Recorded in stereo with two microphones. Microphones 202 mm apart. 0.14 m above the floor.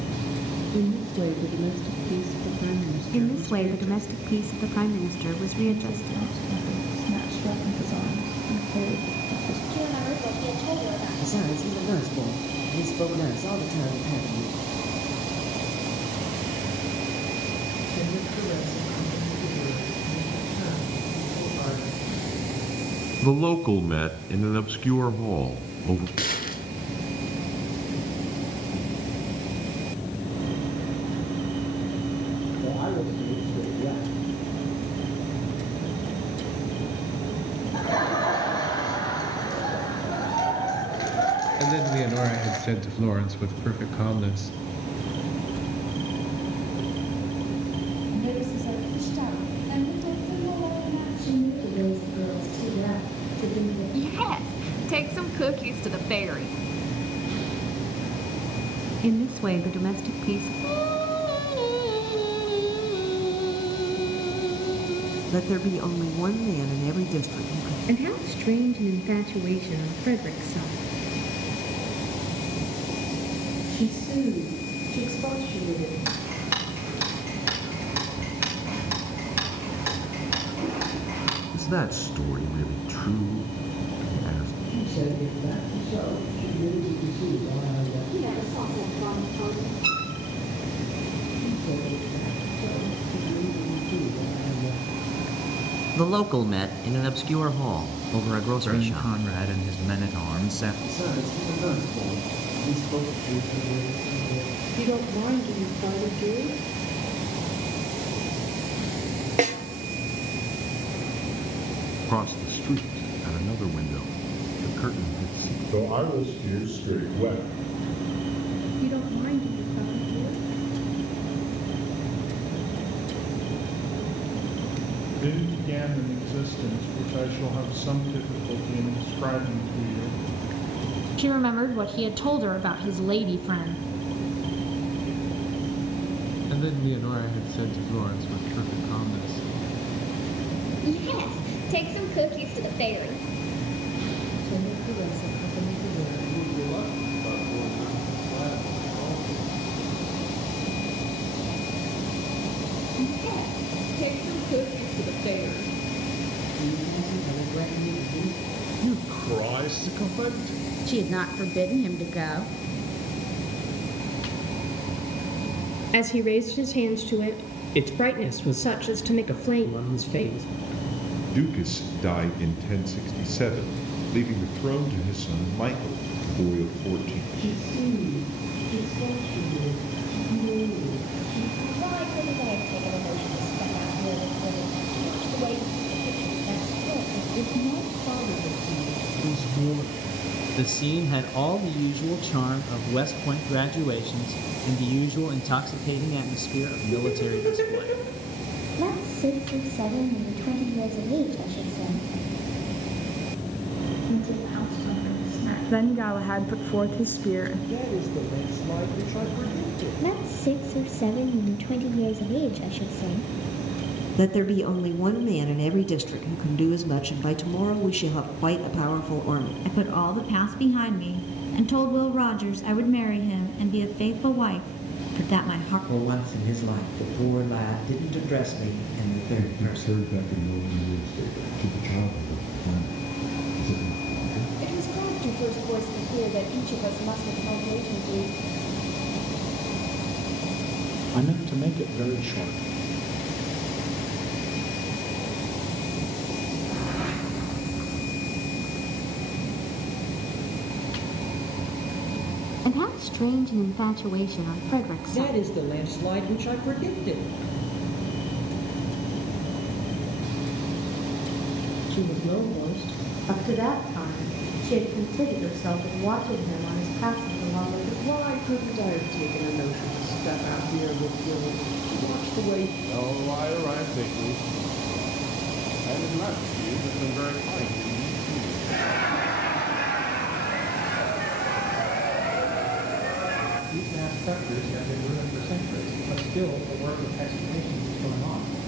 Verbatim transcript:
In this way, the domestic peace of the Prime Minister, In this way, the domestic peace of the Prime Minister was readjusted. Snatched up in his arms and carried his Besides, he's a nice boy. He spoke nice all the time in Patton. Tender caress accompanied the word, and he turned to the garden. The local met in an obscure hall over. Well, I was used to it, yeah. And then Leonora had said to Florence with perfect calmness, Notices a pushed out, and the doctor will She knew to raise the girls to death. Yes! Take some cookies to the ferry. In this way, the domestic peace. Let there be only one man in every district who could. And how strange an infatuation on Frederick's side. She soothed, she expostulated. Is that story really true? He asked. She said if that's so, she really would be sued on that. He never saw such fun, Tony. She said if that's so, she really would be sued on that. The local met in an obscure hall over a grocery Baron shop. Conrad and his men-at-arms sat. Besides, he's a nice boy. We spoke to each other in some way. You don't mind being proud, do you? Across the street, at another window, the curtain had seen. So I will steer straight west. You don't mind being proud, do you? Then began an existence which I shall have some difficulty in describing to you. She remembered what he had told her about his lady friend. And then Leonora had said to Florence with perfect calmness, Yes! Take some cookies to the ferry. Tender caress accompanied the word. You would be lucky if I poured them in the slab on the coffee. Yes! Take some cookies to the ferry. Do you fancy I will grant you the least? You cry, sycophant. She had not forbidden him to go. As he raised his hands to it, its brightness was such as to make a flame on his face. Ducas died in ten sixty-seven, leaving the throne to his son Michael, a boy of fourteen. She soothed, she expostulated, she commanded, she... Why couldn't I have taken a notion to step out here and live and watch the way he took the pictures? That's perfect. If my father had seen it, it was more. The scene had all the usual charm of West Point graduations and the usual intoxicating atmosphere of military display. Not six or seven, maybe twenty years of age, I should say. Into the house under his snack. Then Galahad put forth his spear. That is the landslide which I predicted. Not six or seven, maybe twenty years of age, I should say. Let there be only one man in every district who can do as much, and by tomorrow we shall have quite a powerful army. I put all the past behind me, and told Will Rogers I would marry him and be a faithful wife, but that my heart... For once in his life, the poor lad didn't address me in the third person. He back a million years later to the childhood of the planet. Is it not wonder? It was God who first voiced the fear that each of us must have held latently. I meant to make it very short. And how strange an infatuation on Frederick's side. That is the landslide which I predicted. She was low-voiced. Up to that time, she had contented herself with watching him on his passage along with the... Why couldn't I have taken a notion to step out here with Will, to watch the way... No, I arrived safely, Mister Jack. And His Majesty has been very kind indeed to me. These mass structures have been ruined for centuries, but still the work of excavation is going on.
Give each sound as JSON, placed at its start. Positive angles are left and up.
{"t": 0.7, "sound": "a woman speaking", "side_deg": -10, "distance_m": 3.0}
{"t": 3.1, "sound": "a woman speaking", "side_deg": 10, "distance_m": 1.4}
{"t": 5.7, "sound": "a woman speaking", "side_deg": -20, "distance_m": 2.5}
{"t": 9.7, "sound": "a woman speaking", "side_deg": -25, "distance_m": 4.0}
{"t": 11.2, "sound": "a man speaking", "side_deg": 15, "distance_m": 3.5}
{"t": 17.8, "sound": "a woman speaking", "side_deg": 75, "distance_m": 6.5}
{"t": 23.2, "sound": "a man speaking", "side_deg": 5, "distance_m": 1.1}
{"t": 26.2, "sound": "a gunshot", "side_deg": 45, "distance_m": 0.7}
{"t": 32.6, "sound": "a man speaking", "side_deg": 35, "distance_m": 3.5}
{"t": 37.7, "sound": "laughter", "side_deg": 20, "distance_m": 2.0}
{"t": 41.6, "sound": "a man speaking", "side_deg": 0, "distance_m": 3.0}
{"t": 48.1, "sound": "a woman speaking", "side_deg": -30, "distance_m": 7.5}
{"t": 51.2, "sound": "a woman speaking", "side_deg": 50, "distance_m": 7.0}
{"t": 53.9, "sound": "a woman speaking", "side_deg": -5, "distance_m": 1.1}
{"t": 59.0, "sound": "a woman speaking", "side_deg": -5, "distance_m": 1.5}
{"t": 60.6, "sound": "singing", "side_deg": 20, "distance_m": 1.4}
{"t": 65.3, "sound": "a woman speaking", "side_deg": 15, "distance_m": 1.0}
{"t": 67.9, "sound": "a woman speaking", "side_deg": -60, "distance_m": 2.5}
{"t": 73.7, "sound": "a woman speaking", "side_deg": 5, "distance_m": 9.5}
{"t": 76.0, "sound": "ticking", "side_deg": -10, "distance_m": 6.5}
{"t": 81.5, "sound": "a man speaking", "side_deg": 15, "distance_m": 1.7}
{"t": 84.7, "sound": "a man speaking", "side_deg": 30, "distance_m": 8.0}
{"t": 88.1, "sound": "a woman speaking", "side_deg": -25, "distance_m": 7.0}
{"t": 89.8, "sound": "a violin", "side_deg": -25, "distance_m": 3.5}
{"t": 91.4, "sound": "a man speaking", "side_deg": 65, "distance_m": 4.5}
{"t": 96.0, "sound": "a man speaking", "side_deg": 0, "distance_m": 1.3}
{"t": 98.7, "sound": "a man speaking", "side_deg": 0, "distance_m": 1.7}
{"t": 100.8, "sound": "a man speaking", "side_deg": -15, "distance_m": 8.5}
{"t": 103.1, "sound": "a man speaking", "side_deg": 55, "distance_m": 6.5}
{"t": 104.8, "sound": "a woman speaking", "side_deg": -35, "distance_m": 3.5}
{"t": 109.4, "sound": "a snare drum", "side_deg": -40, "distance_m": 1.3}
{"t": 112.1, "sound": "a man speaking", "side_deg": 10, "distance_m": 1.2}
{"t": 115.7, "sound": "a man speaking", "side_deg": -30, "distance_m": 7.0}
{"t": 118.8, "sound": "a woman speaking", "side_deg": -40, "distance_m": 2.0}
{"t": 125.2, "sound": "a man speaking", "side_deg": -10, "distance_m": 5.0}
{"t": 131.2, "sound": "a woman speaking", "side_deg": -25, "distance_m": 1.2}
{"t": 136.5, "sound": "a man speaking", "side_deg": 25, "distance_m": 1.2}
{"t": 140.8, "sound": "a woman speaking", "side_deg": 30, "distance_m": 2.5}
{"t": 144.3, "sound": "a woman speaking", "side_deg": 25, "distance_m": 3.0}
{"t": 146.3, "sound": "a man speaking", "side_deg": 25, "distance_m": 4.0}
{"t": 153.0, "sound": "a woman speaking", "side_deg": 25, "distance_m": 2.5}
{"t": 156.6, "sound": "a man speaking", "side_deg": 75, "distance_m": 4.5}
{"t": 158.8, "sound": "a man speaking", "side_deg": -25, "distance_m": 2.0}
{"t": 160.9, "sound": "a woman speaking", "side_deg": 0, "distance_m": 2.0}
{"t": 165.9, "sound": "a woman speaking", "side_deg": 35, "distance_m": 1.9}
{"t": 171.3, "sound": "a man speaking", "side_deg": 5, "distance_m": 3.5}
{"t": 177.3, "sound": "a woman speaking", "side_deg": 35, "distance_m": 8.0}
{"t": 181.8, "sound": "a woman speaking", "side_deg": -25, "distance_m": 4.5}
{"t": 187.3, "sound": "a woman speaking", "side_deg": 25, "distance_m": 3.0}
{"t": 189.2, "sound": "a man speaking", "side_deg": 0, "distance_m": 5.0}
{"t": 190.6, "sound": "a man speaking", "side_deg": 25, "distance_m": 1.2}
{"t": 196.9, "sound": "laughter", "side_deg": 55, "distance_m": 4.5}
{"t": 198.8, "sound": "a woman speaking", "side_deg": -25, "distance_m": 6.5}
{"t": 204.1, "sound": "a woman speaking", "side_deg": 80, "distance_m": 9.0}
{"t": 205.7, "sound": "a woman speaking", "side_deg": 10, "distance_m": 1.4}
{"t": 207.7, "sound": "a man speaking", "side_deg": 15, "distance_m": 3.5}
{"t": 210.0, "sound": "a woman speaking", "side_deg": 30, "distance_m": 2.0}
{"t": 214.2, "sound": "a woman speaking", "side_deg": 35, "distance_m": 1.6}
{"t": 219.7, "sound": "a woman speaking", "side_deg": 35, "distance_m": 1.4}
{"t": 225.9, "sound": "a man speaking", "side_deg": 70, "distance_m": 4.5}
{"t": 229.4, "sound": "a man speaking", "side_deg": 60, "distance_m": 3.0}
{"t": 234.6, "sound": "a woman speaking", "side_deg": 35, "distance_m": 4.5}
{"t": 241.1, "sound": "a man speaking", "side_deg": -5, "distance_m": 4.5}
{"t": 246.5, "sound": "a whoosh", "side_deg": 0, "distance_m": 5.0}
{"t": 252.7, "sound": "a woman speaking", "side_deg": 20, "distance_m": 1.2}
{"t": 255.1, "sound": "a man speaking", "side_deg": 55, "distance_m": 4.0}
{"t": 261.9, "sound": "a woman speaking", "side_deg": 70, "distance_m": 4.0}
{"t": 263.3, "sound": "a woman speaking", "side_deg": 5, "distance_m": 6.5}
{"t": 268.0, "sound": "a woman speaking", "side_deg": 45, "distance_m": 4.5}
{"t": 272.8, "sound": "a man speaking", "side_deg": 0, "distance_m": 3.5}
{"t": 278.7, "sound": "laughter", "side_deg": 55, "distance_m": 3.0}
{"t": 283.7, "sound": "a man speaking", "side_deg": -20, "distance_m": 6.0}